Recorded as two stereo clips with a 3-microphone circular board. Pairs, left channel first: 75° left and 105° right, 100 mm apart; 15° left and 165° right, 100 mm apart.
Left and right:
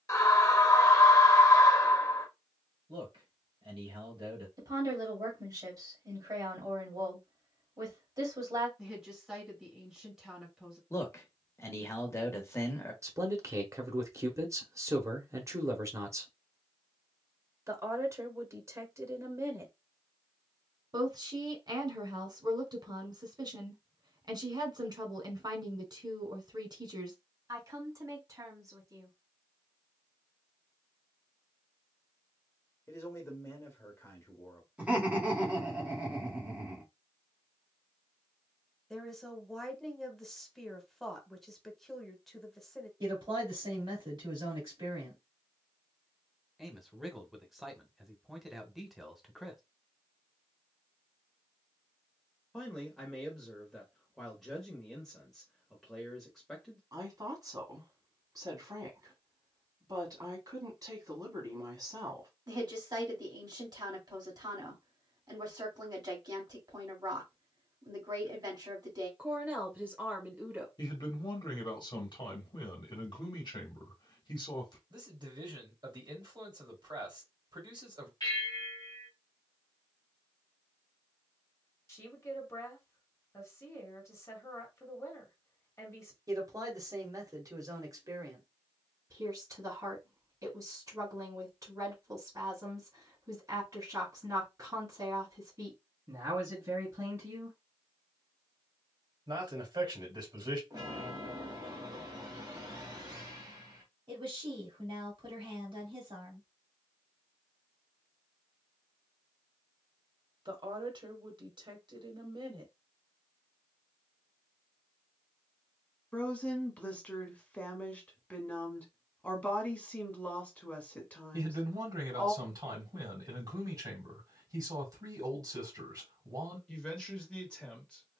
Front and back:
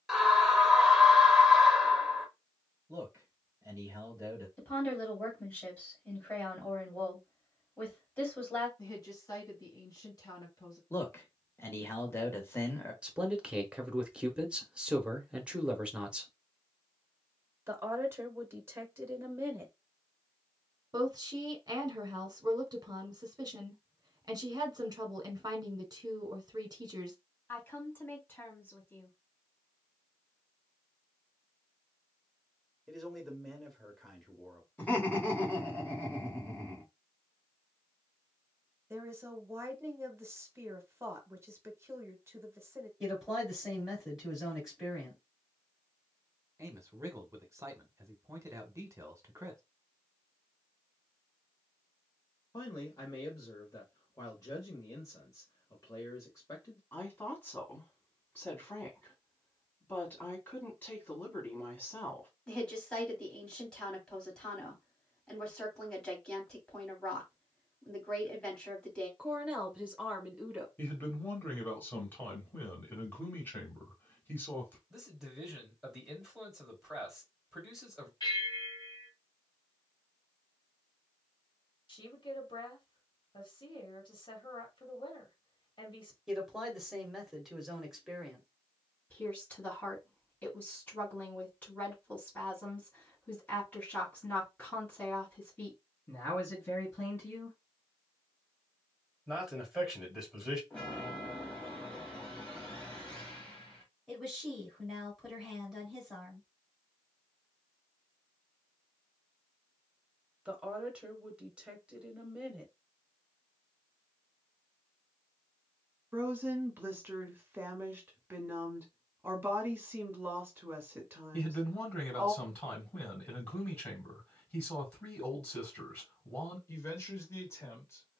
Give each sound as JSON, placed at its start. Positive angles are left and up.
{"t": 0.1, "sound": "a scream", "azimuth_deg": 115, "distance_m": 1.0}
{"t": 2.9, "sound": "a man speaking", "azimuth_deg": -105, "distance_m": 2.5}
{"t": 4.6, "sound": "a woman speaking", "azimuth_deg": -60, "distance_m": 2.0}
{"t": 8.8, "sound": "a woman speaking", "azimuth_deg": -25, "distance_m": 1.8}
{"t": 10.9, "sound": "a man speaking", "azimuth_deg": 50, "distance_m": 1.0}
{"t": 13.0, "sound": "a man speaking", "azimuth_deg": -95, "distance_m": 0.9}
{"t": 17.7, "sound": "a woman speaking", "azimuth_deg": -125, "distance_m": 0.9}
{"t": 20.9, "sound": "a woman speaking", "azimuth_deg": -130, "distance_m": 1.2}
{"t": 27.5, "sound": "a woman speaking", "azimuth_deg": -55, "distance_m": 2.0}
{"t": 32.9, "sound": "a man speaking", "azimuth_deg": 100, "distance_m": 1.1}
{"t": 34.8, "sound": "laughter", "azimuth_deg": -40, "distance_m": 1.7}
{"t": 38.9, "sound": "a woman speaking", "azimuth_deg": 160, "distance_m": 0.9}
{"t": 43.0, "sound": "a man speaking", "azimuth_deg": -80, "distance_m": 2.0}
{"t": 46.6, "sound": "a man speaking", "azimuth_deg": 165, "distance_m": 0.9}
{"t": 52.5, "sound": "a man speaking", "azimuth_deg": -15, "distance_m": 1.0}
{"t": 56.9, "sound": "a woman speaking", "azimuth_deg": -55, "distance_m": 2.0}
{"t": 62.5, "sound": "a woman speaking", "azimuth_deg": -65, "distance_m": 2.0}
{"t": 69.2, "sound": "a woman speaking", "azimuth_deg": -120, "distance_m": 1.4}
{"t": 70.8, "sound": "a man speaking", "azimuth_deg": 80, "distance_m": 1.3}
{"t": 74.9, "sound": "a man speaking", "azimuth_deg": -80, "distance_m": 2.5}
{"t": 78.2, "sound": "a bell", "azimuth_deg": 40, "distance_m": 1.6}
{"t": 81.9, "sound": "a woman speaking", "azimuth_deg": 20, "distance_m": 1.7}
{"t": 86.3, "sound": "a man speaking", "azimuth_deg": -80, "distance_m": 1.3}
{"t": 89.1, "sound": "a woman speaking", "azimuth_deg": -55, "distance_m": 2.5}
{"t": 96.1, "sound": "a man speaking", "azimuth_deg": -50, "distance_m": 2.5}
{"t": 99.3, "sound": "a man speaking", "azimuth_deg": -80, "distance_m": 2.5}
{"t": 100.7, "sound": "a chime", "azimuth_deg": -65, "distance_m": 1.5}
{"t": 104.1, "sound": "a woman speaking", "azimuth_deg": -75, "distance_m": 2.5}
{"t": 110.5, "sound": "a woman speaking", "azimuth_deg": -90, "distance_m": 1.4}
{"t": 116.1, "sound": "a woman speaking", "azimuth_deg": 140, "distance_m": 1.1}
{"t": 121.3, "sound": "a man speaking", "azimuth_deg": -65, "distance_m": 2.5}
{"t": 126.7, "sound": "a man speaking", "azimuth_deg": 5, "distance_m": 1.3}